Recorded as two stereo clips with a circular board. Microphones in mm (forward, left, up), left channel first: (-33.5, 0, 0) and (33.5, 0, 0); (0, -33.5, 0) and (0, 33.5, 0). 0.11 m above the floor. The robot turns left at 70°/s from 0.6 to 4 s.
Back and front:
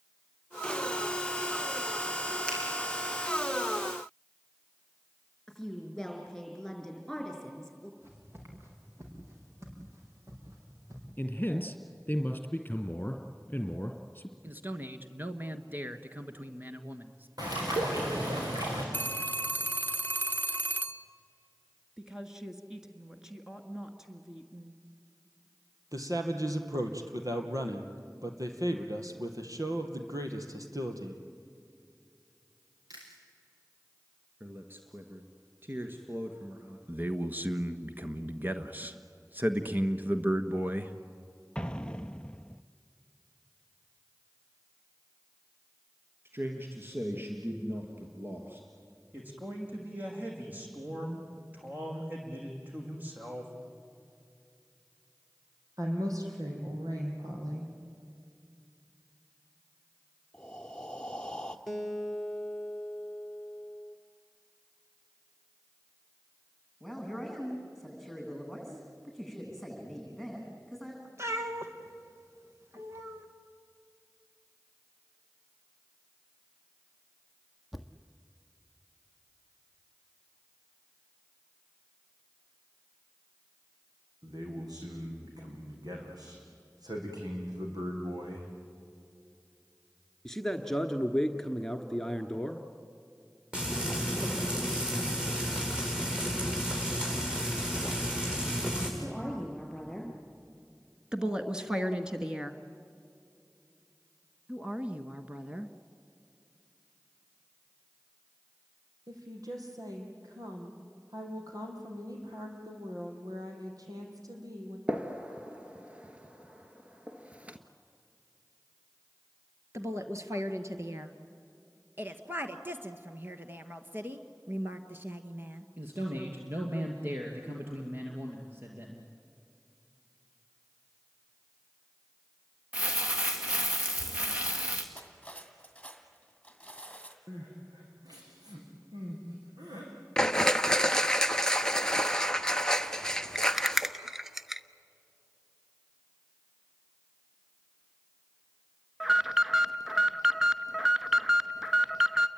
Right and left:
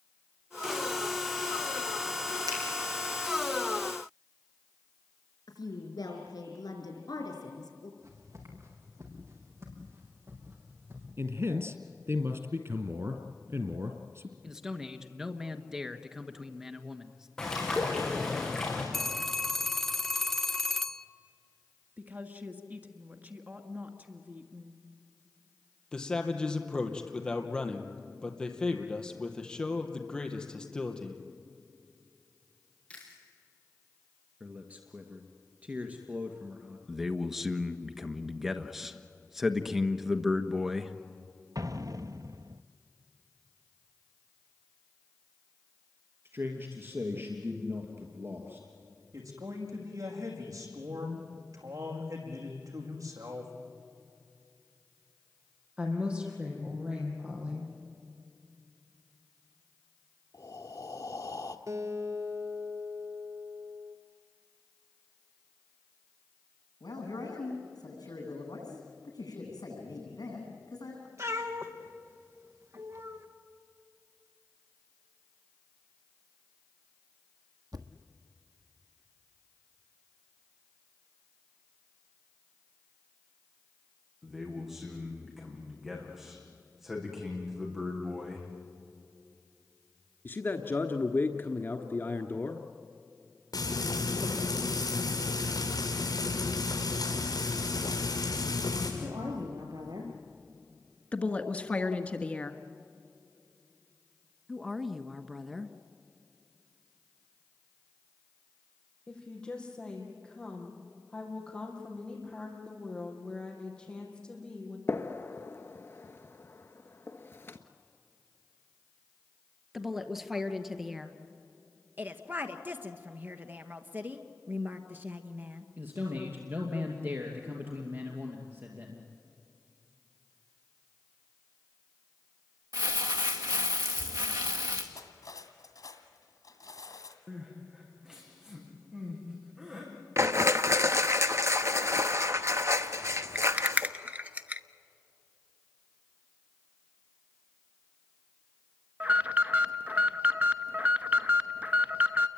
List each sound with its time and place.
2.5 s a finger snap: 105° left, 5.5 m; by 2.6 s 95° left, 5.5 m
5.5 s a woman speaking: 95° right, 5 m
8.0 s footsteps: 50° left, 6.5 m; by 11.1 s 35° left, 7 m
11.2 s a man speaking: 120° left, 2 m
14.4 s a man speaking: 20° left, 1.4 m
17.4 s a bird: 10° right, 6.5 m
18.9 s a phone ringing: 175° right, 0.8 m
22.0 s a woman speaking: 70° left, 1.6 m
25.9 s a man speaking: 15° right, 2.5 m
32.9 s chewing: 20° right, 7 m
34.4 s a man speaking: 35° left, 2.0 m
36.9 s a man speaking: 10° left, 1.3 m
41.5 s an explosion: 105° left, 0.6 m
46.2 s a man speaking: 45° left, 2.5 m
49.1 s a man speaking: 60° left, 5.5 m
55.8 s a woman speaking: 20° left, 5 m
60.3 s breathing: 105° right, 1.2 m
61.7 s a guitar: 95° left, 1.8 m
66.8 s a man speaking: 85° right, 9 m
71.2 s a cat meowing: 45° left, 3 m
77.7 s a thud: 90° left, 1.4 m
84.2 s a man speaking: 5° left, 6.5 m
90.2 s a man speaking: 105° right, 1.3 m
93.5 s frying: 75° right, 6.5 m
99.0 s a woman speaking: 95° left, 7 m
101.1 s a woman speaking: 55° right, 1.4 m
104.5 s a woman speaking: 5° left, 1.1 m
109.1 s a woman speaking: 15° right, 5 m
114.9 s a gunshot: 60° right, 1.3 m
119.7 s a woman speaking: 5° left, 1.9 m
122.0 s a woman speaking: 45° left, 1.7 m
125.8 s a man speaking: 45° left, 2.5 m
132.7 s crumpling: 70° left, 2 m
134.9 s cutlery clinking: 110° right, 2 m
137.3 s crying: 10° left, 6 m
140.2 s crushing: 105° left, 0.8 m
143.3 s a rattle: 80° left, 0.6 m
149.0 s an alarm: 80° left, 0.8 m